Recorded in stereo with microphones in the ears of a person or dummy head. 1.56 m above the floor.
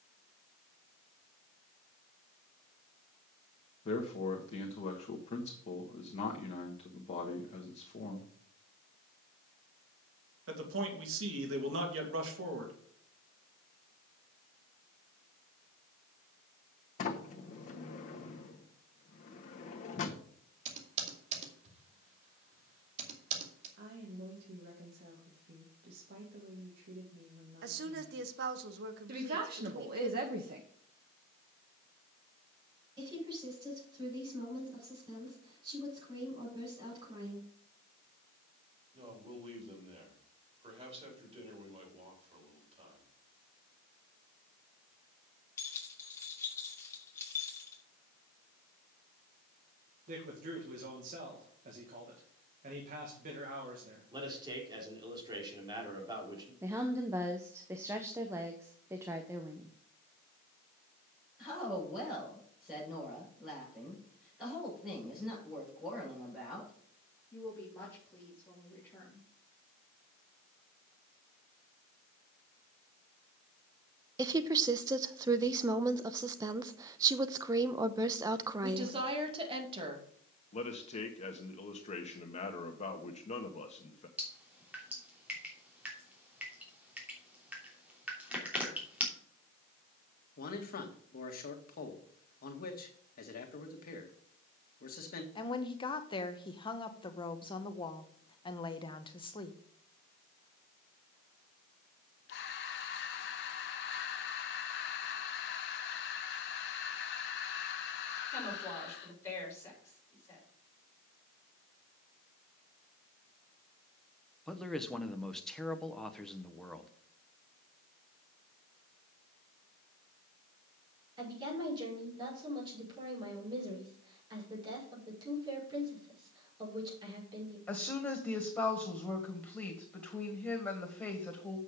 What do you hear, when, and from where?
3.9 s a man speaking: 40° left (ahead or behind), 1.4 m
10.5 s a man speaking: 85° right, 2.5 m
17.0 s a sliding door: 45° left (ahead or behind), 1.3 m
20.6 s typing on a keyboard: 45° right (ahead or behind), 2.5 m
23.8 s a woman speaking: 65° right (ahead or behind), 2.5 m
27.6 s a woman speaking: 70° right (ahead or behind), 1.2 m
29.1 s a woman speaking: 55° right (ahead or behind), 1.2 m
33.0 s a woman speaking: 30° right (ahead or behind), 6.5 m
38.9 s a man speaking: 35° right (ahead or behind), 5 m
45.6 s keys jangling: 15° left (ahead or behind), 2.5 m
50.1 s a man speaking: 50° right (ahead or behind), 2 m
54.1 s a man speaking: 25° right (ahead or behind), 3.5 m
56.6 s a woman speaking: 15° right (ahead or behind), 0.9 m
61.4 s a woman speaking: 5° right (ahead or behind), 5.5 m
67.3 s a woman speaking: 15° left (ahead or behind), 3.5 m
74.2 s a woman speaking: 25° right (ahead or behind), 0.8 m
78.6 s a woman speaking: 35° right (ahead or behind), 2.5 m
80.5 s a man speaking: 40° left (ahead or behind), 1.4 m
84.2 s dripping: 5° right (ahead or behind), 3 m
90.4 s a man speaking: 50° left (ahead or behind), 1.7 m
95.3 s a woman speaking: 25° left (ahead or behind), 1.0 m
102.3 s breathing: 70° left (ahead or behind), 1.2 m
108.3 s a woman speaking: 20° left (ahead or behind), 5.5 m
114.5 s a man speaking: centre (ahead or behind), 0.8 m
121.2 s a woman speaking: 25° right (ahead or behind), 5.5 m
127.7 s a woman speaking: 15° left (ahead or behind), 1.7 m